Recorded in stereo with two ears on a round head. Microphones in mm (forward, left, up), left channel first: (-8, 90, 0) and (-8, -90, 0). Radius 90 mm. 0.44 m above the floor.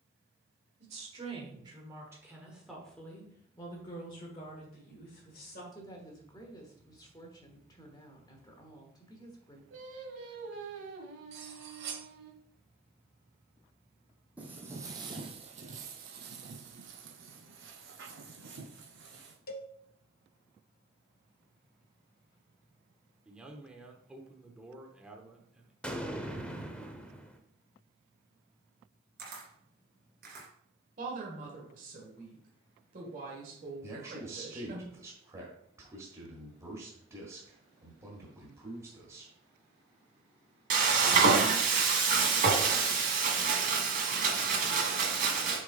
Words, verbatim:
It's strange, remarked Kenneth thoughtfully, while the girls regarded the youth with some... So that his greatest misfortune turned out, after all, to be his greatest. The young man opened the door of adamant and while their mother was so weak, the wise old The actual state of this cracked, twisted, and burst disc abundantly proves this.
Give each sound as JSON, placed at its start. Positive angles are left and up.
{"t": 0.8, "sound": "a woman speaking", "side_deg": -35, "distance_m": 1.8}
{"t": 5.7, "sound": "a woman speaking", "side_deg": 20, "distance_m": 1.1}
{"t": 9.7, "sound": "singing", "side_deg": -65, "distance_m": 1.5}
{"t": 11.3, "sound": "cutlery clinking", "side_deg": -55, "distance_m": 1.3}
{"t": 14.4, "sound": "footsteps", "side_deg": -10, "distance_m": 1.4}
{"t": 19.5, "sound": "a cowbell", "side_deg": 45, "distance_m": 0.7}
{"t": 23.2, "sound": "a man speaking", "side_deg": -5, "distance_m": 0.9}
{"t": 25.8, "sound": "an explosion", "side_deg": 5, "distance_m": 0.6}
{"t": 29.2, "sound": "a camera shutter", "side_deg": -55, "distance_m": 2.0}
{"t": 31.0, "sound": "a woman speaking", "side_deg": -45, "distance_m": 1.6}
{"t": 33.8, "sound": "a man speaking", "side_deg": -15, "distance_m": 1.6}
{"t": 40.7, "sound": "frying", "side_deg": -50, "distance_m": 1.9}